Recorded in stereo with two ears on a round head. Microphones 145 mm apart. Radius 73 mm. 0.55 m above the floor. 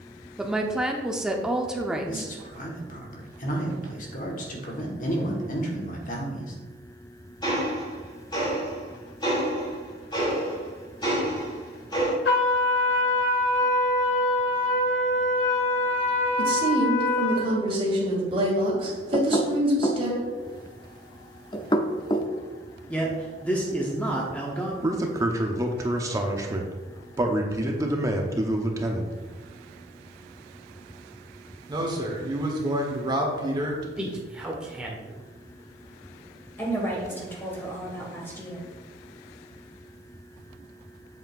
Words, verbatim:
But my plan will set all to rights. This is private property, and I have placed guards to prevent anyone entering my valleys. It seemed, from the conversation of the Blaylocks, that the Springs was dead. Yet, this is not Algonquin. Bertha Kircher looked her astonishment, but repeated the demand to the lieutenant. No, sir. You was going to rob Peter to beat me. How can you? And the right must have told her all about last year.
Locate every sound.
0.4 s a woman speaking: 5° right (ahead or behind), 0.9 m
2.1 s a man speaking: 50° left (ahead or behind), 1.7 m
7.4 s ticking: 25° left (ahead or behind), 3.5 m
12.2 s a trumpet: 75° left (ahead or behind), 3.5 m
16.4 s a woman speaking: 30° right (ahead or behind), 2.5 m
19.1 s knocking: 25° left (ahead or behind), 0.6 m
22.9 s a man speaking: 10° left (ahead or behind), 1.1 m
24.8 s a man speaking: 20° right (ahead or behind), 0.9 m
31.7 s a man speaking: 25° right (ahead or behind), 1.5 m
34.0 s a man speaking: 5° right (ahead or behind), 1.7 m
36.6 s a woman speaking: 15° left (ahead or behind), 2 m